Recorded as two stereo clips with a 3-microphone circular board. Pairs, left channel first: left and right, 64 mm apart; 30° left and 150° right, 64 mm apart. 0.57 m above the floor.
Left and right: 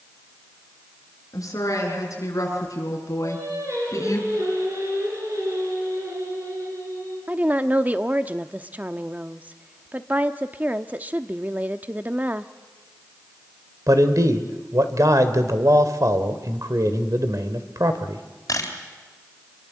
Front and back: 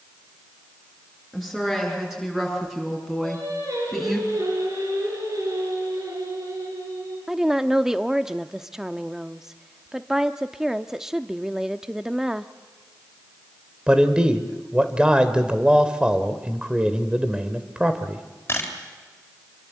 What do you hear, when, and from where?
1.3 s a woman speaking: 120° left, 8.5 m; by 4.2 s 115° left, 4 m
3.2 s singing: 130° right, 9 m
7.3 s a woman speaking: 75° right, 0.7 m
13.9 s a man speaking: 75° right, 1.9 m
18.5 s a camera shutter: 80° left, 3.5 m